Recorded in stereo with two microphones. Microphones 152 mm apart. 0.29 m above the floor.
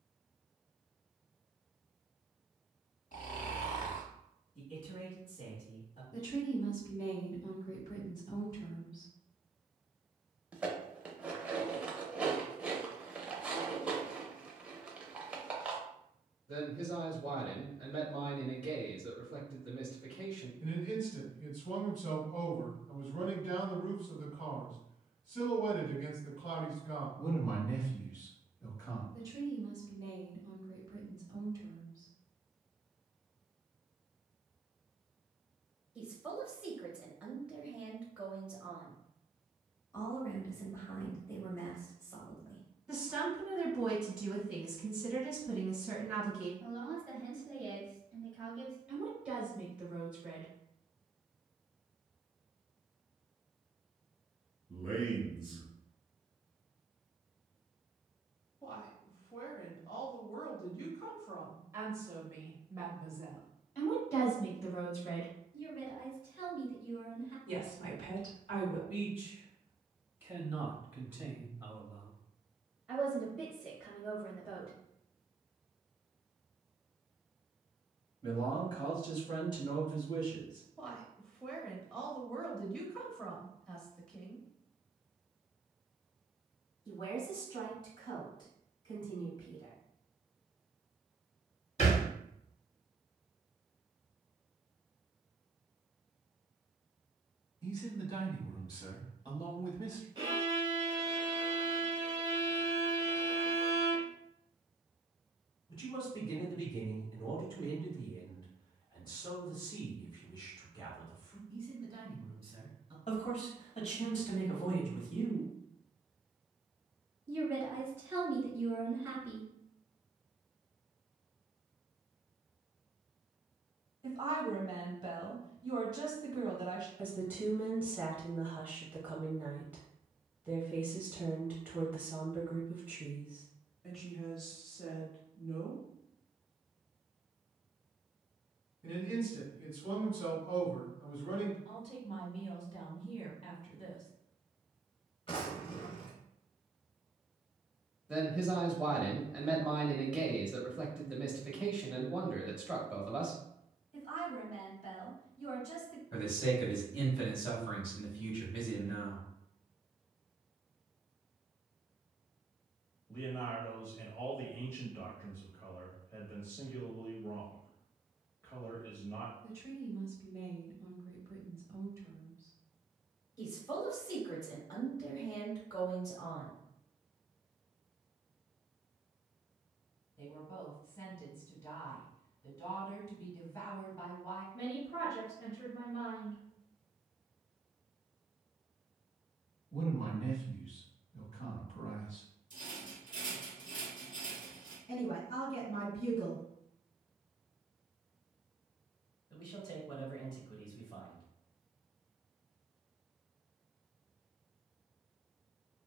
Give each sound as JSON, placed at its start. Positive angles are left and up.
{"t": 3.1, "sound": "snoring", "side_deg": 55, "distance_m": 0.7}
{"t": 4.5, "sound": "a man speaking", "side_deg": 40, "distance_m": 1.8}
{"t": 6.1, "sound": "a woman speaking", "side_deg": 25, "distance_m": 2.0}
{"t": 10.5, "sound": "dishes clattering", "side_deg": -10, "distance_m": 0.5}
{"t": 16.5, "sound": "a man speaking", "side_deg": 40, "distance_m": 1.9}
{"t": 20.6, "sound": "a man speaking", "side_deg": 40, "distance_m": 1.6}
{"t": 27.2, "sound": "a man speaking", "side_deg": 25, "distance_m": 1.1}
{"t": 29.1, "sound": "a woman speaking", "side_deg": -25, "distance_m": 1.2}
{"t": 36.0, "sound": "a woman speaking", "side_deg": -10, "distance_m": 0.9}
{"t": 39.9, "sound": "a woman speaking", "side_deg": 20, "distance_m": 1.0}
{"t": 42.9, "sound": "a woman speaking", "side_deg": -5, "distance_m": 1.7}
{"t": 46.6, "sound": "a woman speaking", "side_deg": 5, "distance_m": 1.7}
{"t": 48.9, "sound": "a woman speaking", "side_deg": -5, "distance_m": 1.4}
{"t": 54.7, "sound": "a man speaking", "side_deg": 0, "distance_m": 2.0}
{"t": 58.6, "sound": "a woman speaking", "side_deg": 25, "distance_m": 1.0}
{"t": 61.7, "sound": "a woman speaking", "side_deg": -20, "distance_m": 1.0}
{"t": 63.8, "sound": "a woman speaking", "side_deg": 15, "distance_m": 1.3}
{"t": 65.5, "sound": "a woman speaking", "side_deg": 25, "distance_m": 1.7}
{"t": 67.5, "sound": "a woman speaking", "side_deg": 35, "distance_m": 1.4}
{"t": 68.9, "sound": "a man speaking", "side_deg": -15, "distance_m": 1.1}
{"t": 72.9, "sound": "a woman speaking", "side_deg": -5, "distance_m": 1.2}
{"t": 78.2, "sound": "a man speaking", "side_deg": 30, "distance_m": 2.0}
{"t": 80.8, "sound": "a woman speaking", "side_deg": 5, "distance_m": 0.9}
{"t": 86.8, "sound": "a woman speaking", "side_deg": 30, "distance_m": 1.8}
{"t": 91.8, "sound": "a thud", "side_deg": 50, "distance_m": 1.8}
{"t": 97.6, "sound": "a man speaking", "side_deg": 25, "distance_m": 1.4}
{"t": 100.2, "sound": "a violin", "side_deg": -25, "distance_m": 1.5}
{"t": 105.7, "sound": "a man speaking", "side_deg": 30, "distance_m": 2.0}
{"t": 111.5, "sound": "a man speaking", "side_deg": -20, "distance_m": 1.3}
{"t": 113.1, "sound": "a man speaking", "side_deg": 50, "distance_m": 1.3}
{"t": 117.3, "sound": "a woman speaking", "side_deg": -15, "distance_m": 1.3}
{"t": 124.0, "sound": "a woman speaking", "side_deg": -30, "distance_m": 1.3}
{"t": 127.0, "sound": "a woman speaking", "side_deg": -10, "distance_m": 1.3}
{"t": 133.8, "sound": "a woman speaking", "side_deg": 0, "distance_m": 0.9}
{"t": 138.8, "sound": "a man speaking", "side_deg": -15, "distance_m": 1.5}
{"t": 141.7, "sound": "a woman speaking", "side_deg": 40, "distance_m": 2.0}
{"t": 145.3, "sound": "a drawer", "side_deg": 35, "distance_m": 0.6}
{"t": 148.1, "sound": "a man speaking", "side_deg": -5, "distance_m": 0.9}
{"t": 153.9, "sound": "a woman speaking", "side_deg": 45, "distance_m": 1.5}
{"t": 156.1, "sound": "a man speaking", "side_deg": 35, "distance_m": 1.5}
{"t": 163.1, "sound": "a man speaking", "side_deg": 15, "distance_m": 1.0}
{"t": 169.4, "sound": "a woman speaking", "side_deg": -20, "distance_m": 1.1}
{"t": 173.4, "sound": "a woman speaking", "side_deg": 25, "distance_m": 1.3}
{"t": 180.2, "sound": "a woman speaking", "side_deg": 20, "distance_m": 1.6}
{"t": 184.5, "sound": "a woman speaking", "side_deg": 35, "distance_m": 1.8}
{"t": 189.7, "sound": "a man speaking", "side_deg": 40, "distance_m": 1.9}
{"t": 192.5, "sound": "a rattle", "side_deg": 30, "distance_m": 1.7}
{"t": 194.9, "sound": "a woman speaking", "side_deg": 40, "distance_m": 1.9}
{"t": 199.3, "sound": "a man speaking", "side_deg": 30, "distance_m": 1.4}